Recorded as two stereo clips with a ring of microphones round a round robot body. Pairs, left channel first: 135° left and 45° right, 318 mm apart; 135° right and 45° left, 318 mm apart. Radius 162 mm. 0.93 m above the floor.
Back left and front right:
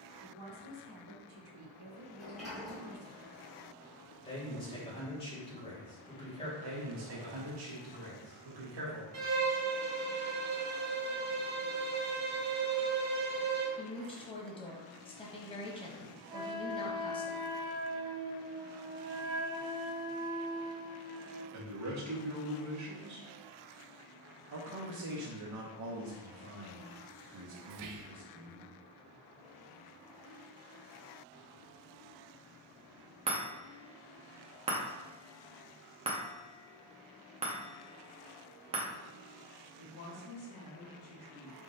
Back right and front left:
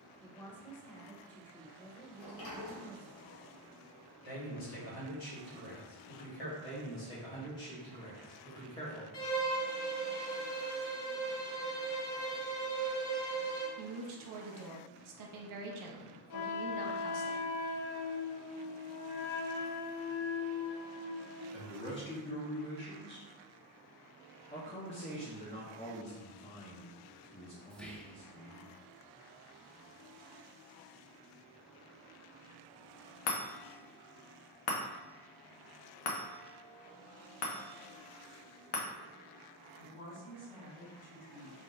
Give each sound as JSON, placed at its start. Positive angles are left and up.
{"t": 0.2, "sound": "a woman speaking", "azimuth_deg": -50, "distance_m": 1.2}
{"t": 2.1, "sound": "a sliding door", "azimuth_deg": -135, "distance_m": 1.7}
{"t": 4.2, "sound": "a man speaking", "azimuth_deg": -150, "distance_m": 1.8}
{"t": 6.6, "sound": "a man speaking", "azimuth_deg": -55, "distance_m": 1.3}
{"t": 9.1, "sound": "a violin", "azimuth_deg": -85, "distance_m": 1.0}
{"t": 13.8, "sound": "a woman speaking", "azimuth_deg": 60, "distance_m": 1.0}
{"t": 16.3, "sound": "a flute", "azimuth_deg": -120, "distance_m": 0.6}
{"t": 21.5, "sound": "a man speaking", "azimuth_deg": -80, "distance_m": 1.5}
{"t": 24.5, "sound": "a man speaking", "azimuth_deg": -65, "distance_m": 0.7}
{"t": 27.7, "sound": "whispering", "azimuth_deg": -50, "distance_m": 0.6}
{"t": 33.3, "sound": "a chime", "azimuth_deg": -120, "distance_m": 0.8}
{"t": 39.8, "sound": "a woman speaking", "azimuth_deg": -165, "distance_m": 2.0}